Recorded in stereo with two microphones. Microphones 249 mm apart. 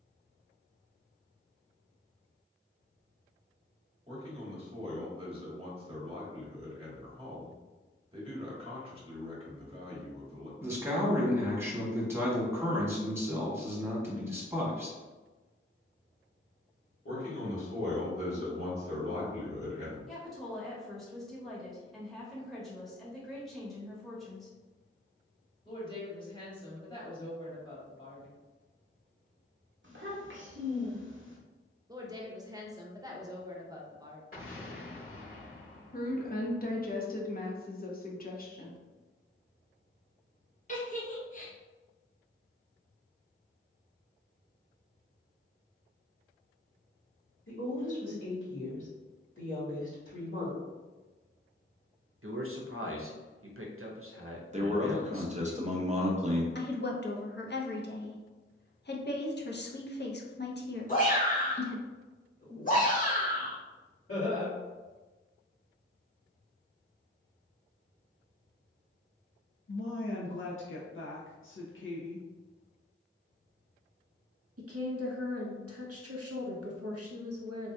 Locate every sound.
4.1 s a man speaking: 25° right (ahead or behind), 1.1 m
10.6 s a man speaking: 10° right (ahead or behind), 1.1 m
17.1 s a man speaking: 70° left (ahead or behind), 2.0 m
20.1 s a woman speaking: centre (ahead or behind), 1.1 m
25.6 s a woman speaking: 20° left (ahead or behind), 1.2 m
29.8 s a child speaking: 55° right (ahead or behind), 0.9 m
31.9 s a woman speaking: 15° right (ahead or behind), 0.6 m
34.3 s an explosion: 35° left (ahead or behind), 1.8 m
35.9 s a woman speaking: 40° left (ahead or behind), 0.7 m
40.7 s a giggle: 35° left (ahead or behind), 0.7 m
47.5 s a woman speaking: 60° left (ahead or behind), 1.5 m
52.2 s a man speaking: 65° right (ahead or behind), 0.6 m
54.5 s a man speaking: 30° right (ahead or behind), 0.6 m
56.5 s a woman speaking: 45° left (ahead or behind), 0.6 m
60.9 s a shout: 35° left (ahead or behind), 1.0 m
64.1 s laughter: 70° left (ahead or behind), 1.8 m
69.7 s a woman speaking: 55° left (ahead or behind), 0.6 m
74.6 s a woman speaking: 80° right, 0.8 m